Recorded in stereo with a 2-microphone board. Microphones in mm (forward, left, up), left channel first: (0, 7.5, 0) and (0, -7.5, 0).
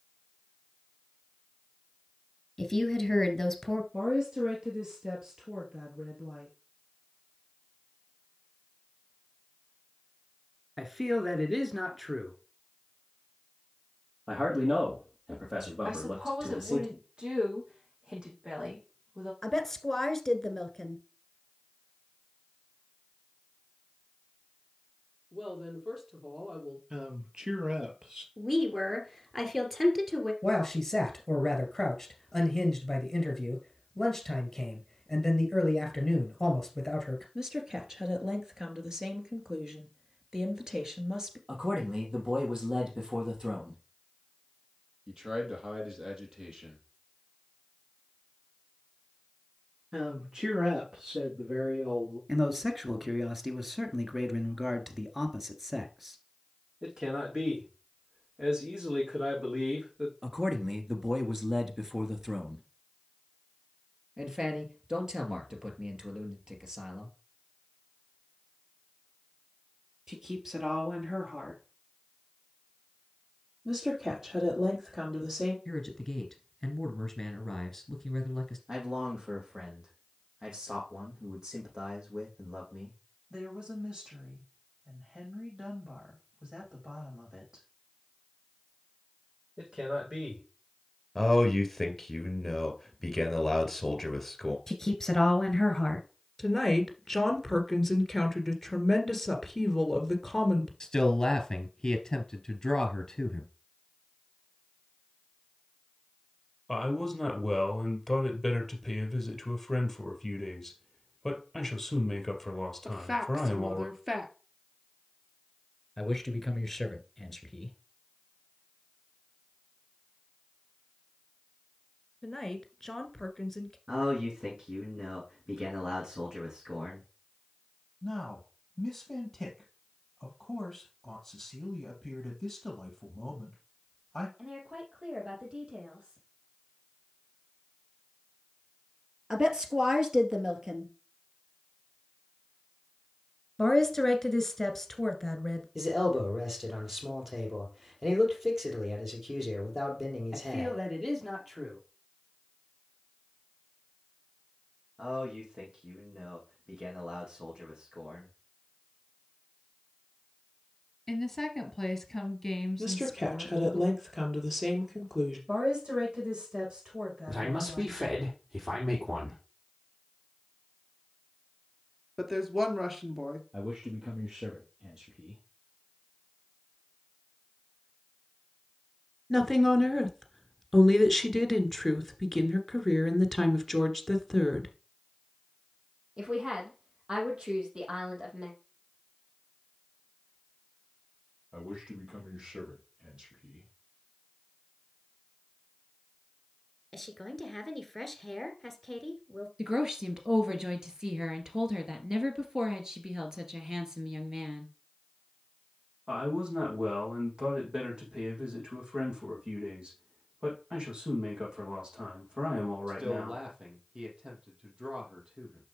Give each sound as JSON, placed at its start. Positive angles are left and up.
{"t": 2.6, "sound": "a woman speaking", "side_deg": 15, "distance_m": 1.4}
{"t": 3.9, "sound": "a woman speaking", "side_deg": -35, "distance_m": 2.0}
{"t": 10.8, "sound": "a man speaking", "side_deg": -5, "distance_m": 1.3}
{"t": 14.3, "sound": "a man speaking", "side_deg": -30, "distance_m": 3.0}
{"t": 15.8, "sound": "a woman speaking", "side_deg": -70, "distance_m": 4.0}
{"t": 19.4, "sound": "a woman speaking", "side_deg": 20, "distance_m": 1.1}
{"t": 25.3, "sound": "a woman speaking", "side_deg": -30, "distance_m": 3.5}
{"t": 26.9, "sound": "a man speaking", "side_deg": -50, "distance_m": 1.9}
{"t": 28.4, "sound": "a woman speaking", "side_deg": -5, "distance_m": 2.0}
{"t": 30.4, "sound": "a man speaking", "side_deg": 5, "distance_m": 1.6}
{"t": 37.4, "sound": "a woman speaking", "side_deg": -40, "distance_m": 1.9}
{"t": 41.5, "sound": "a man speaking", "side_deg": -35, "distance_m": 3.0}
{"t": 45.1, "sound": "a man speaking", "side_deg": -35, "distance_m": 3.5}
{"t": 49.9, "sound": "a man speaking", "side_deg": -55, "distance_m": 4.5}
{"t": 52.3, "sound": "a man speaking", "side_deg": -15, "distance_m": 1.3}
{"t": 56.8, "sound": "a man speaking", "side_deg": -60, "distance_m": 5.0}
{"t": 60.2, "sound": "a man speaking", "side_deg": -30, "distance_m": 1.3}
{"t": 64.2, "sound": "a man speaking", "side_deg": -50, "distance_m": 2.0}
{"t": 70.1, "sound": "a woman speaking", "side_deg": -40, "distance_m": 2.5}
{"t": 73.7, "sound": "a woman speaking", "side_deg": -40, "distance_m": 4.0}
{"t": 75.7, "sound": "a man speaking", "side_deg": 15, "distance_m": 1.5}
{"t": 78.7, "sound": "a man speaking", "side_deg": -45, "distance_m": 4.0}
{"t": 83.3, "sound": "a woman speaking", "side_deg": -65, "distance_m": 5.5}
{"t": 89.6, "sound": "a man speaking", "side_deg": -75, "distance_m": 5.0}
{"t": 91.2, "sound": "a man speaking", "side_deg": 10, "distance_m": 1.9}
{"t": 94.7, "sound": "a woman speaking", "side_deg": 25, "distance_m": 1.2}
{"t": 96.4, "sound": "a woman speaking", "side_deg": -5, "distance_m": 1.6}
{"t": 100.8, "sound": "a man speaking", "side_deg": 30, "distance_m": 1.2}
{"t": 106.7, "sound": "a man speaking", "side_deg": -10, "distance_m": 2.5}
{"t": 112.8, "sound": "a woman speaking", "side_deg": -10, "distance_m": 1.6}
{"t": 116.0, "sound": "a man speaking", "side_deg": 5, "distance_m": 1.3}
{"t": 122.2, "sound": "a woman speaking", "side_deg": 10, "distance_m": 1.3}
{"t": 123.9, "sound": "a man speaking", "side_deg": -40, "distance_m": 5.0}
{"t": 128.0, "sound": "a man speaking", "side_deg": 10, "distance_m": 2.5}
{"t": 134.4, "sound": "a woman speaking", "side_deg": -65, "distance_m": 3.0}
{"t": 139.3, "sound": "a woman speaking", "side_deg": -50, "distance_m": 1.8}
{"t": 143.6, "sound": "a woman speaking", "side_deg": 20, "distance_m": 1.4}
{"t": 145.8, "sound": "a man speaking", "side_deg": -15, "distance_m": 3.5}
{"t": 150.3, "sound": "a man speaking", "side_deg": -25, "distance_m": 2.0}
{"t": 155.0, "sound": "a man speaking", "side_deg": -65, "distance_m": 4.5}
{"t": 161.1, "sound": "a woman speaking", "side_deg": 10, "distance_m": 1.6}
{"t": 162.8, "sound": "a woman speaking", "side_deg": -10, "distance_m": 2.5}
{"t": 165.5, "sound": "a woman speaking", "side_deg": -80, "distance_m": 5.0}
{"t": 167.3, "sound": "a man speaking", "side_deg": -30, "distance_m": 3.5}
{"t": 172.2, "sound": "a woman speaking", "side_deg": -10, "distance_m": 1.6}
{"t": 173.5, "sound": "a man speaking", "side_deg": -30, "distance_m": 2.0}
{"t": 179.3, "sound": "a woman speaking", "side_deg": 0, "distance_m": 1.3}
{"t": 186.2, "sound": "a woman speaking", "side_deg": -65, "distance_m": 4.0}
{"t": 191.5, "sound": "a man speaking", "side_deg": -60, "distance_m": 4.5}
{"t": 196.9, "sound": "a woman speaking", "side_deg": 10, "distance_m": 1.4}
{"t": 199.6, "sound": "a woman speaking", "side_deg": -35, "distance_m": 1.6}
{"t": 206.1, "sound": "a man speaking", "side_deg": -75, "distance_m": 4.5}
{"t": 212.9, "sound": "a man speaking", "side_deg": -50, "distance_m": 3.0}